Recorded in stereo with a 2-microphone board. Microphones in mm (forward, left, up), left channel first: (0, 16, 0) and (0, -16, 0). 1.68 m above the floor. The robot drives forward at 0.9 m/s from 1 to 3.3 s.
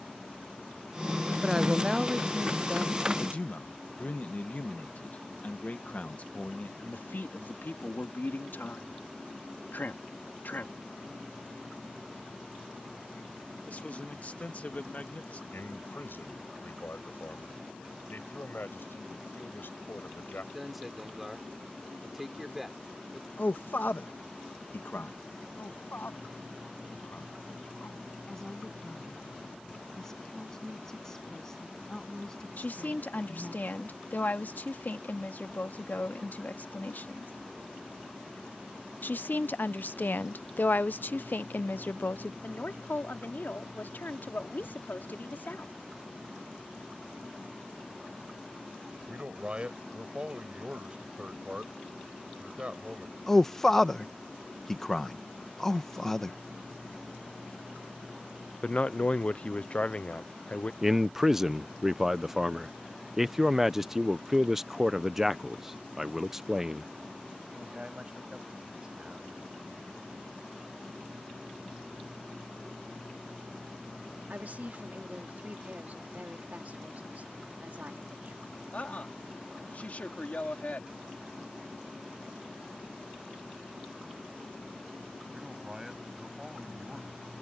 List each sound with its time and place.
1.4 s a woman speaking: 15° right (ahead or behind); by 3.1 s 5° right (ahead or behind)
3.2 s a man speaking: 50° left (ahead or behind); by 6.7 s 45° left (ahead or behind)
6.8 s a man speaking: 70° left (ahead or behind)
13.7 s a man speaking: 45° left (ahead or behind)
15.5 s a man speaking: 90° left
20.5 s a man speaking: 5° right (ahead or behind)
23.4 s a man speaking: 85° left
25.6 s a man speaking: 85° left
28.3 s a woman speaking: 15° left (ahead or behind)
32.6 s a woman speaking: 65° left (ahead or behind)
39.0 s a woman speaking: 70° left (ahead or behind)
42.4 s a woman speaking: 75° left (ahead or behind)
49.1 s a man speaking: 35° right (ahead or behind)
53.3 s a man speaking: 15° left (ahead or behind)
58.6 s a man speaking: 40° left (ahead or behind)
60.8 s a man speaking: 10° right (ahead or behind)
67.5 s a man speaking: 30° right (ahead or behind)
74.3 s a woman speaking: 55° right (ahead or behind)
78.7 s a woman speaking: 50° left (ahead or behind)
85.3 s a man speaking: 10° right (ahead or behind)